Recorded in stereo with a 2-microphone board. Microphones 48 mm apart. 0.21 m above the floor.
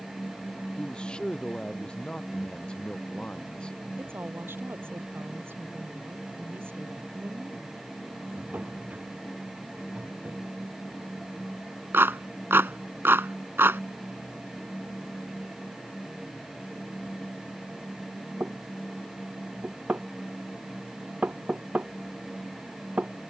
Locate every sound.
0.8 s a man speaking: 20° left (ahead or behind)
4.0 s a woman speaking: 55° right (ahead or behind)
8.3 s a drawer: 35° right (ahead or behind)
11.9 s a clap: 55° right (ahead or behind)
18.4 s knocking: 35° right (ahead or behind)